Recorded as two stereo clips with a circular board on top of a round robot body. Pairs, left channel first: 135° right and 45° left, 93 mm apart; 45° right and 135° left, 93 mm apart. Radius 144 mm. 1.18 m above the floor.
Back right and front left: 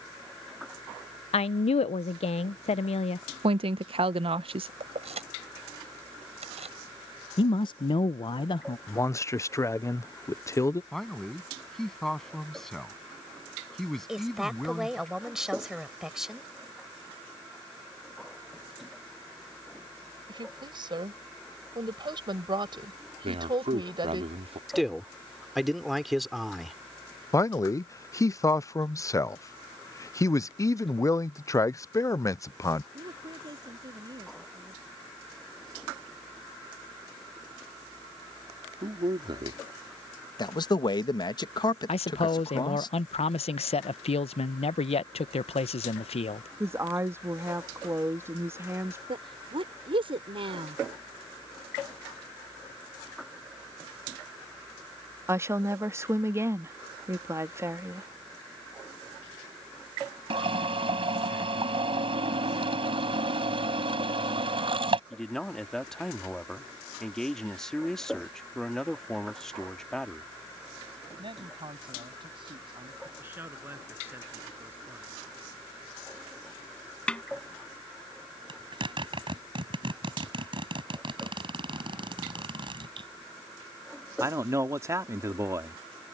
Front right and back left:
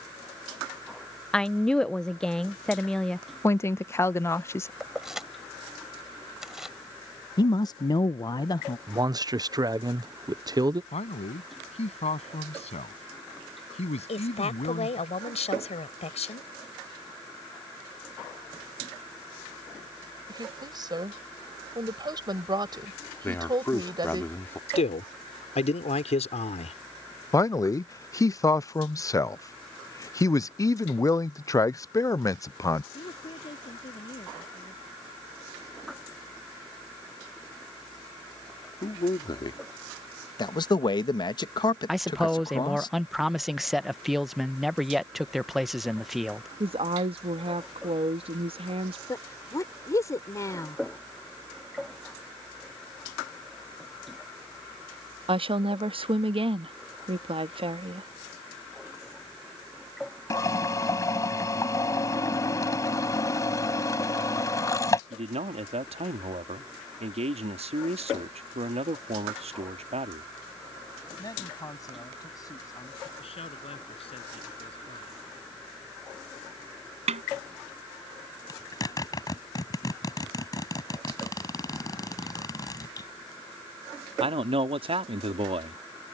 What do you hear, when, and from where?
1.3 s a woman speaking: 130° right
3.4 s a woman speaking: 20° left
4.8 s keys jangling: 50° left
7.4 s a man speaking: 95° right
8.9 s a man speaking: 175° left
10.9 s a man speaking: 50° right
14.1 s a woman speaking: 40° right
20.3 s a woman speaking: 85° left
23.2 s a man speaking: 25° left
24.7 s a man speaking: 45° right
27.3 s a man speaking: 90° right
32.9 s a woman speaking: 5° right
38.8 s a man speaking: straight ahead
40.4 s a man speaking: 90° right
41.9 s a man speaking: 140° right
46.6 s a woman speaking: 110° left
49.1 s a woman speaking: 15° left
55.3 s a woman speaking: 105° left
60.3 s a drill: 15° left
65.1 s a man speaking: 140° left
71.2 s a man speaking: 10° left
73.2 s a man speaking: 25° right
77.1 s a snare drum: 145° left
78.5 s a zipper: 10° left
84.2 s a man speaking: 105° left